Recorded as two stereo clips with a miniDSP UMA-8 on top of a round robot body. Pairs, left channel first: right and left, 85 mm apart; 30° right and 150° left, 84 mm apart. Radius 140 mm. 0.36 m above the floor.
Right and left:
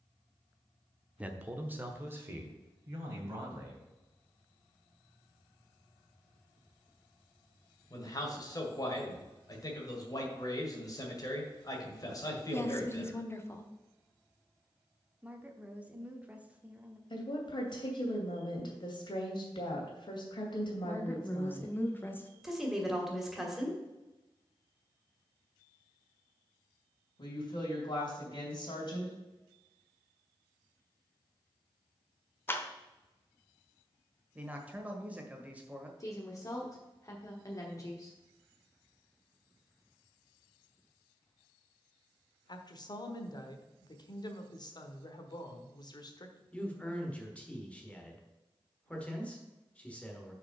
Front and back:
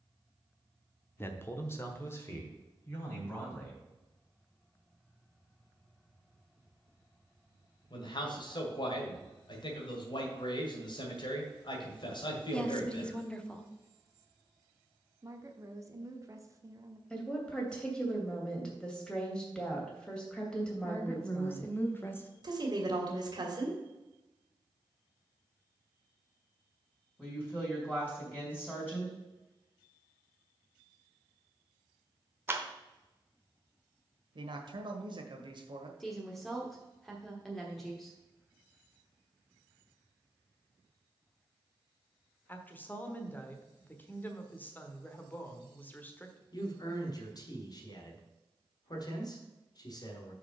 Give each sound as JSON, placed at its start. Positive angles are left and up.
{"t": 1.2, "sound": "a man speaking", "azimuth_deg": 20, "distance_m": 1.0}
{"t": 7.9, "sound": "a man speaking", "azimuth_deg": -50, "distance_m": 2.0}
{"t": 12.5, "sound": "a woman speaking", "azimuth_deg": -95, "distance_m": 1.1}
{"t": 15.2, "sound": "a woman speaking", "azimuth_deg": 150, "distance_m": 1.5}
{"t": 17.1, "sound": "a woman speaking", "azimuth_deg": -110, "distance_m": 2.5}
{"t": 20.8, "sound": "a woman speaking", "azimuth_deg": -55, "distance_m": 1.5}
{"t": 22.4, "sound": "a woman speaking", "azimuth_deg": 175, "distance_m": 2.5}
{"t": 27.2, "sound": "a woman speaking", "azimuth_deg": -100, "distance_m": 3.0}
{"t": 32.5, "sound": "a clap", "azimuth_deg": -150, "distance_m": 1.1}
{"t": 34.4, "sound": "a man speaking", "azimuth_deg": 160, "distance_m": 1.7}
{"t": 36.0, "sound": "a woman speaking", "azimuth_deg": -120, "distance_m": 1.3}
{"t": 42.5, "sound": "a woman speaking", "azimuth_deg": -95, "distance_m": 1.4}
{"t": 46.5, "sound": "a man speaking", "azimuth_deg": -20, "distance_m": 1.7}